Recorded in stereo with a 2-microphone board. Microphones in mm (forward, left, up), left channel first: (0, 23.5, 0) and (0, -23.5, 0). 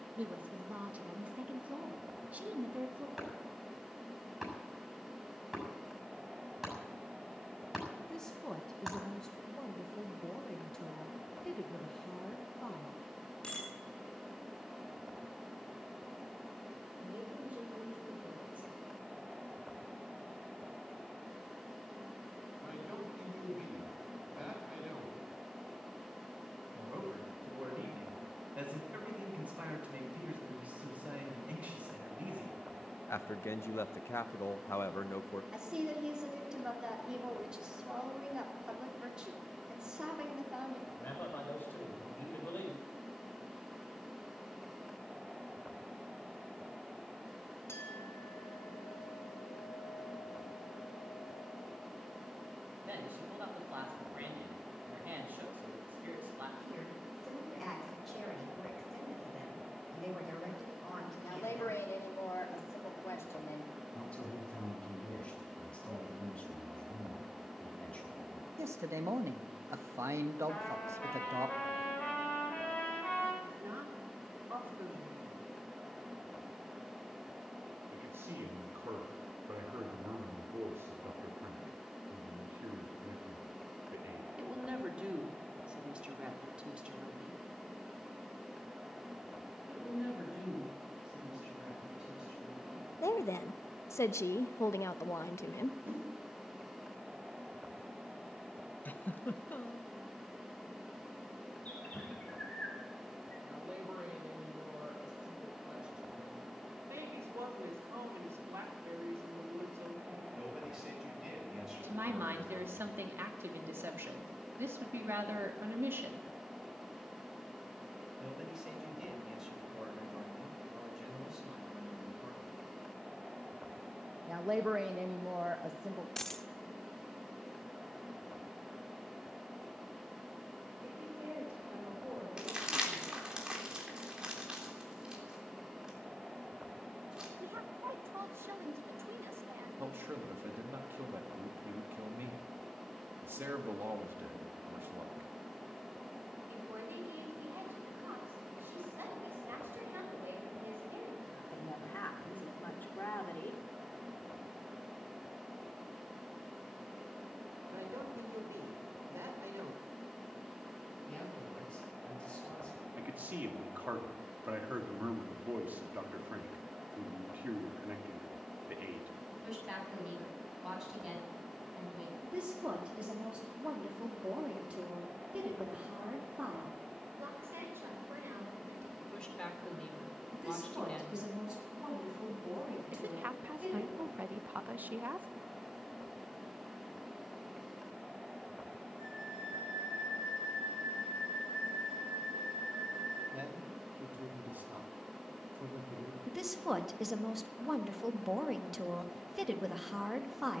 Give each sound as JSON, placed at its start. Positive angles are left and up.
{"t": 0.2, "sound": "a woman speaking", "side_deg": -35, "distance_m": 1.6}
{"t": 3.2, "sound": "chopping", "side_deg": -5, "distance_m": 6.5}
{"t": 8.0, "sound": "a woman speaking", "side_deg": 15, "distance_m": 1.2}
{"t": 13.4, "sound": "a bicycle bell", "side_deg": 20, "distance_m": 8.0}
{"t": 17.0, "sound": "a woman speaking", "side_deg": -30, "distance_m": 4.0}
{"t": 22.6, "sound": "a man speaking", "side_deg": -5, "distance_m": 6.5}
{"t": 26.8, "sound": "a man speaking", "side_deg": -30, "distance_m": 5.5}
{"t": 33.1, "sound": "a man speaking", "side_deg": 65, "distance_m": 0.6}
{"t": 35.5, "sound": "a woman speaking", "side_deg": -20, "distance_m": 3.0}
{"t": 40.9, "sound": "a man speaking", "side_deg": 45, "distance_m": 5.5}
{"t": 47.7, "sound": "a clink", "side_deg": 65, "distance_m": 4.0}
{"t": 52.9, "sound": "a man speaking", "side_deg": -40, "distance_m": 5.0}
{"t": 56.6, "sound": "a woman speaking", "side_deg": 0, "distance_m": 4.5}
{"t": 61.2, "sound": "a woman speaking", "side_deg": 75, "distance_m": 3.0}
{"t": 63.9, "sound": "a man speaking", "side_deg": 20, "distance_m": 7.0}
{"t": 68.6, "sound": "a man speaking", "side_deg": -85, "distance_m": 1.0}
{"t": 70.5, "sound": "a trumpet", "side_deg": 20, "distance_m": 5.5}
{"t": 73.4, "sound": "a woman speaking", "side_deg": -50, "distance_m": 3.0}
{"t": 77.9, "sound": "a man speaking", "side_deg": -60, "distance_m": 2.5}
{"t": 84.4, "sound": "a woman speaking", "side_deg": -25, "distance_m": 2.5}
{"t": 89.7, "sound": "a woman speaking", "side_deg": -15, "distance_m": 6.5}
{"t": 93.0, "sound": "a woman speaking", "side_deg": 85, "distance_m": 0.7}
{"t": 95.8, "sound": "a whoosh", "side_deg": -45, "distance_m": 3.5}
{"t": 98.8, "sound": "a giggle", "side_deg": 45, "distance_m": 0.6}
{"t": 101.7, "sound": "a bird", "side_deg": 30, "distance_m": 5.5}
{"t": 103.4, "sound": "a woman speaking", "side_deg": -25, "distance_m": 3.5}
{"t": 106.9, "sound": "a woman speaking", "side_deg": -75, "distance_m": 3.5}
{"t": 110.3, "sound": "a man speaking", "side_deg": -10, "distance_m": 6.5}
{"t": 111.8, "sound": "a woman speaking", "side_deg": -60, "distance_m": 2.0}
{"t": 118.2, "sound": "a man speaking", "side_deg": -10, "distance_m": 4.5}
{"t": 124.3, "sound": "a woman speaking", "side_deg": -15, "distance_m": 0.9}
{"t": 126.2, "sound": "a dropped coin", "side_deg": 10, "distance_m": 0.8}
{"t": 130.8, "sound": "a woman speaking", "side_deg": -35, "distance_m": 4.0}
{"t": 132.4, "sound": "crumpling", "side_deg": -20, "distance_m": 3.5}
{"t": 137.4, "sound": "a woman speaking", "side_deg": -60, "distance_m": 1.2}
{"t": 139.8, "sound": "a man speaking", "side_deg": -55, "distance_m": 2.0}
{"t": 146.5, "sound": "a woman speaking", "side_deg": -50, "distance_m": 5.5}
{"t": 151.2, "sound": "a woman speaking", "side_deg": 45, "distance_m": 2.5}
{"t": 157.7, "sound": "a man speaking", "side_deg": -70, "distance_m": 3.5}
{"t": 161.1, "sound": "a man speaking", "side_deg": 15, "distance_m": 8.0}
{"t": 163.0, "sound": "a man speaking", "side_deg": -40, "distance_m": 2.0}
{"t": 169.3, "sound": "a woman speaking", "side_deg": -10, "distance_m": 7.0}
{"t": 172.2, "sound": "a woman speaking", "side_deg": -30, "distance_m": 1.9}
{"t": 177.2, "sound": "a woman speaking", "side_deg": -60, "distance_m": 4.5}
{"t": 179.0, "sound": "a woman speaking", "side_deg": 20, "distance_m": 3.5}
{"t": 180.3, "sound": "a woman speaking", "side_deg": -15, "distance_m": 7.0}
{"t": 182.9, "sound": "a woman speaking", "side_deg": -40, "distance_m": 0.6}
{"t": 189.0, "sound": "a flute", "side_deg": -35, "distance_m": 8.0}
{"t": 193.3, "sound": "a man speaking", "side_deg": -40, "distance_m": 2.5}
{"t": 196.3, "sound": "a woman speaking", "side_deg": -5, "distance_m": 1.3}